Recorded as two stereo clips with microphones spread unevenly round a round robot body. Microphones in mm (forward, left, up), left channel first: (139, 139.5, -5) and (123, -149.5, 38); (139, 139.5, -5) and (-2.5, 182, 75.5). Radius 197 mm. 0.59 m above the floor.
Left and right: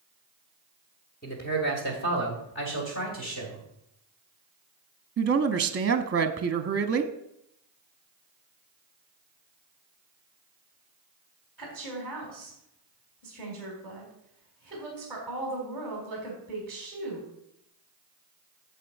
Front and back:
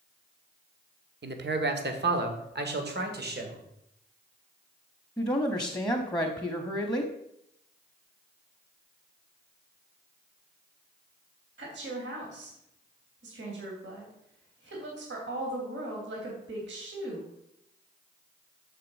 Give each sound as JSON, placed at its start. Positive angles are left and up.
{"t": 1.2, "sound": "a man speaking", "azimuth_deg": 140, "distance_m": 1.4}
{"t": 5.2, "sound": "a man speaking", "azimuth_deg": -50, "distance_m": 0.8}
{"t": 11.6, "sound": "a woman speaking", "azimuth_deg": 175, "distance_m": 3.0}